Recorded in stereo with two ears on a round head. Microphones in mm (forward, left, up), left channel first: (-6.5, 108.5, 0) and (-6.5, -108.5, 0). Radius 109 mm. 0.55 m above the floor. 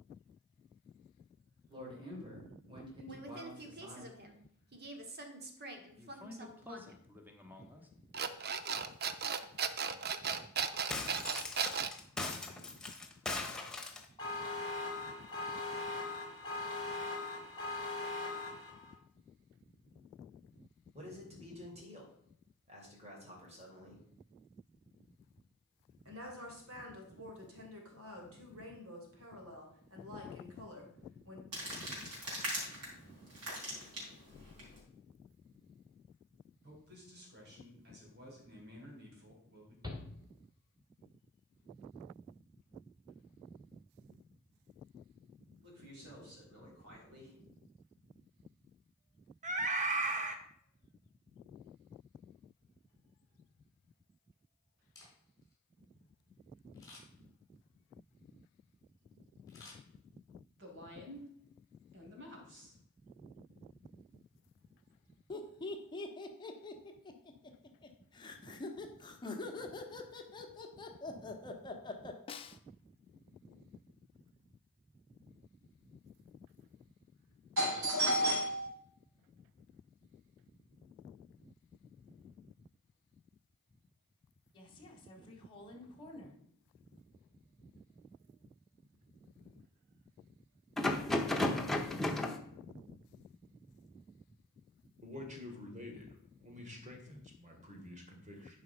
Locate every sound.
1.7 s a man speaking: 20° right (ahead or behind), 3 m
3.1 s a woman speaking: 45° right (ahead or behind), 1.5 m
6.0 s a man speaking: 10° right (ahead or behind), 1.3 m
8.1 s an alarm clock: 45° right (ahead or behind), 0.5 m
10.9 s breaking glass: 5° left (ahead or behind), 1.1 m
14.2 s a buzzer: 20° left (ahead or behind), 4 m
20.9 s a man speaking: 30° right (ahead or behind), 3 m
26.1 s a woman speaking: 65° right (ahead or behind), 2.5 m
31.5 s crumpling: 75° right (ahead or behind), 4 m
36.6 s a man speaking: 45° right (ahead or behind), 3.5 m
39.8 s a shout: 20° right (ahead or behind), 1.9 m
45.6 s a man speaking: 70° right (ahead or behind), 4 m
49.4 s a scream: 35° right (ahead or behind), 1.2 m
55.0 s a camera shutter: 15° left (ahead or behind), 4 m
60.6 s a woman speaking: 55° right (ahead or behind), 3 m
65.3 s laughter: 20° left (ahead or behind), 1.1 m
72.3 s a snare drum: 25° left (ahead or behind), 0.5 m
77.6 s a doorbell: 65° right (ahead or behind), 3.5 m
84.5 s a woman speaking: 20° left (ahead or behind), 2.5 m
90.8 s a rattle: centre (ahead or behind), 0.8 m
95.0 s a man speaking: 35° right (ahead or behind), 1.8 m